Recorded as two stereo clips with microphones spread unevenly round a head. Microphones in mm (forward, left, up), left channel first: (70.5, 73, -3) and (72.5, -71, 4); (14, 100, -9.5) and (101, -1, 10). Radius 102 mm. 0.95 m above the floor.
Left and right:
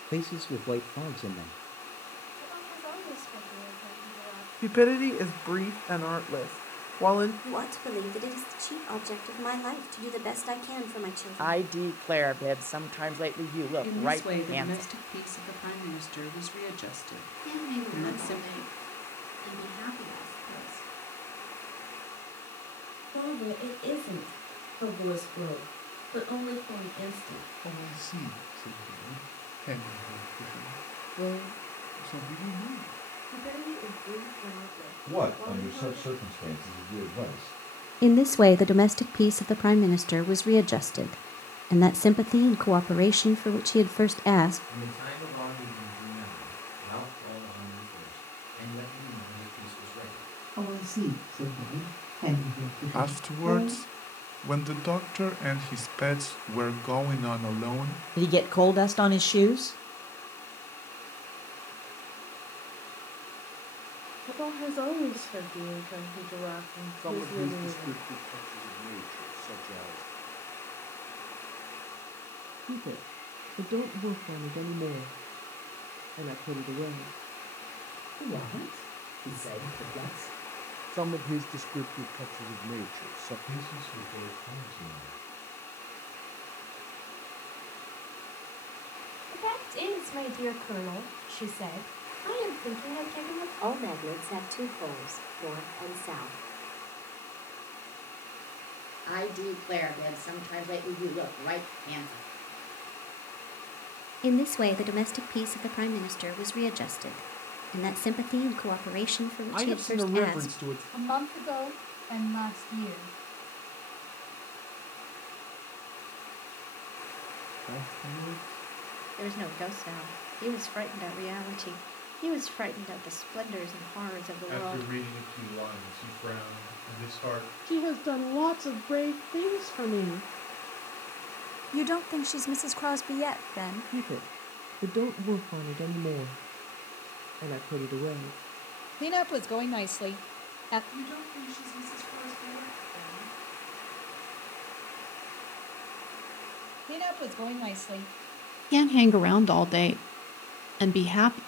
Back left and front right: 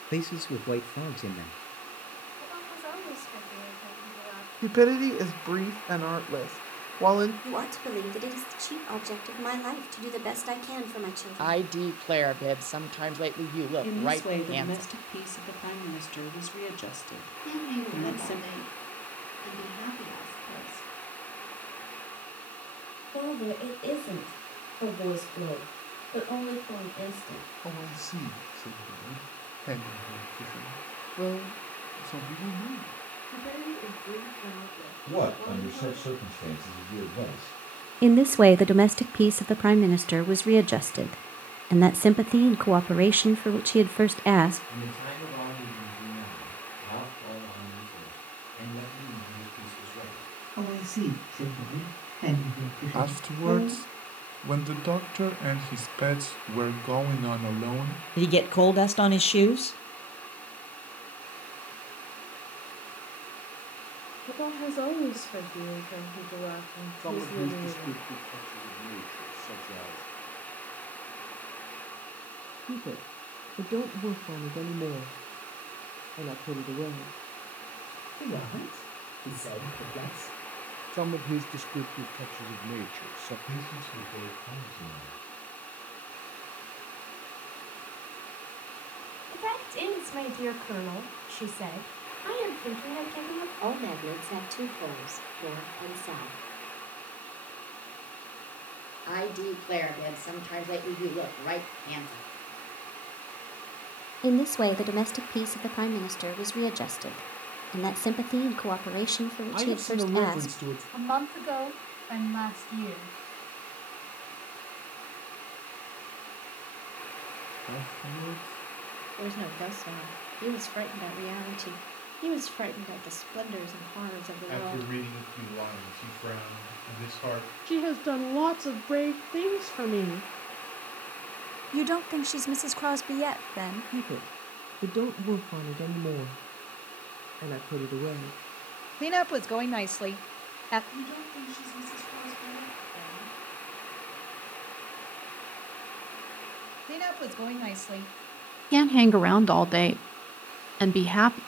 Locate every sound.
0.1 s a man speaking: 155° left, 0.5 m
2.4 s a woman speaking: 35° left, 6.5 m
4.6 s a woman speaking: 15° left, 1.1 m
7.4 s a woman speaking: 20° left, 2.5 m
11.4 s a woman speaking: 15° right, 0.6 m
13.8 s a woman speaking: 105° left, 1.5 m
17.4 s a woman speaking: 110° left, 3.5 m
23.1 s a woman speaking: 110° left, 5 m
27.6 s a man speaking: 65° left, 1.6 m
33.3 s a woman speaking: straight behind, 2.5 m
35.1 s a man speaking: 175° left, 3.5 m
38.0 s a woman speaking: 30° left, 0.6 m
44.7 s a man speaking: 110° left, 5.5 m
50.6 s a man speaking: 30° right, 3 m
52.9 s a man speaking: 5° left, 1.6 m
58.2 s a man speaking: 155° left, 0.6 m
64.3 s a woman speaking: 175° left, 1.9 m
67.0 s a man speaking: 165° right, 1.3 m
72.7 s a woman speaking: 125° right, 0.7 m
78.2 s a man speaking: 155° left, 2.5 m
80.9 s a man speaking: 25° right, 0.5 m
83.5 s a man speaking: 115° left, 4.5 m
89.3 s a woman speaking: 25° left, 7 m
93.6 s a woman speaking: 15° right, 3 m
99.1 s a woman speaking: 135° left, 3 m
104.2 s a woman speaking: 70° left, 1.0 m
109.5 s a man speaking: 5° right, 0.9 m
110.9 s a woman speaking: 25° left, 7 m
117.7 s a man speaking: 150° left, 1.5 m
119.2 s a woman speaking: 5° right, 2.0 m
124.5 s a man speaking: 135° left, 5.5 m
127.7 s a woman speaking: 40° left, 0.9 m
131.7 s a woman speaking: 20° left, 0.7 m
133.9 s a woman speaking: 60° right, 0.7 m
139.0 s a woman speaking: 60° left, 0.6 m
140.9 s a woman speaking: 110° left, 4 m
146.9 s a woman speaking: 40° right, 1.9 m
148.7 s a woman speaking: 55° left, 0.6 m